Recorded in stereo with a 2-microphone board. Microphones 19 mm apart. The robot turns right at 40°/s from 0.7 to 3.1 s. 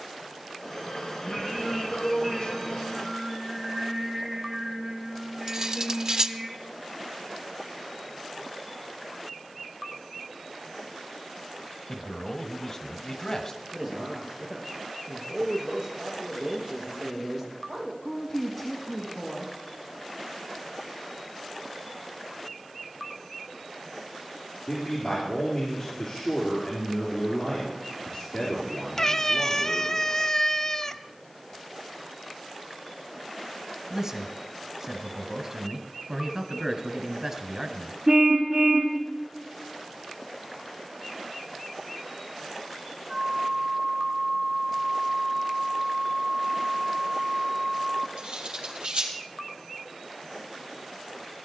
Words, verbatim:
The girl who was neatly dressed. What is wrong? Oh, those awful benches of theirs. What will you take me for? Give me by all means the shorter and nobler life, instead of one that is longer. Listen, said Popopo sternly, for he felt the birds were getting the best of the argument.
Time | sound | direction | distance
1.2 | singing | 140° left | 8.5 m
5.5 | cutlery clinking | 35° right (ahead or behind) | 0.9 m
11.9 | a man speaking | 30° left (ahead or behind) | 1.6 m
13.7 | a man speaking | 35° right (ahead or behind) | 6 m
18.0 | a woman speaking | centre (ahead or behind) | 2.0 m
24.7 | a man speaking | 30° left (ahead or behind) | 4.5 m
29.0 | a cat meowing | 30° left (ahead or behind) | 0.6 m
33.9 | a man speaking | 25° right (ahead or behind) | 2 m
38.1 | a car horn | 85° right | 5 m
43.1 | a flute | 35° right (ahead or behind) | 1.2 m
48.2 | cutlery clinking | 80° right | 5 m